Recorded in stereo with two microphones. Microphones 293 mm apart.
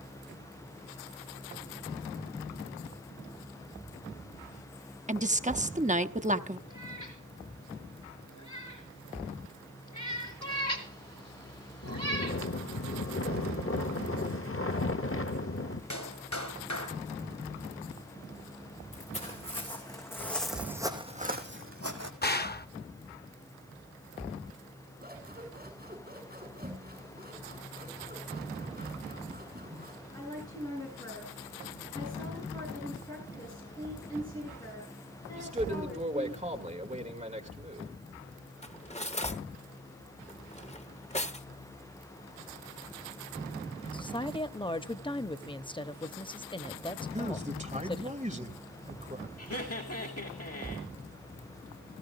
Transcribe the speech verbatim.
And discuss the night with lack of... Stood in the doorway calmly, awaiting my next move. Society at large would dine with me instead of with Missus Innet, that's all. Yes, the tide rising.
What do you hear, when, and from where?
5.1 s a woman speaking: 25° right (ahead or behind), 0.7 m
6.7 s a cat meowing: 80° left, 3.5 m
10.4 s a cat meowing: 60° right (ahead or behind), 2 m
11.8 s snoring: 45° left (ahead or behind), 0.8 m
15.9 s a clap: 75° left (ahead or behind), 3 m
18.9 s footsteps: 25° left (ahead or behind), 4.5 m; by 22.1 s 65° right (ahead or behind), 2 m
22.2 s a gunshot: 35° left (ahead or behind), 0.6 m
25.0 s scissors: 30° right (ahead or behind), 6.5 m
30.1 s a woman speaking: 15° left (ahead or behind), 10 m
35.4 s a man speaking: 25° right (ahead or behind), 2 m
38.6 s cutlery clinking: 20° left (ahead or behind), 1.1 m
43.9 s a woman speaking: 15° left (ahead or behind), 0.7 m
47.1 s a man speaking: 25° right (ahead or behind), 2.5 m
49.4 s laughter: 55° left (ahead or behind), 1.8 m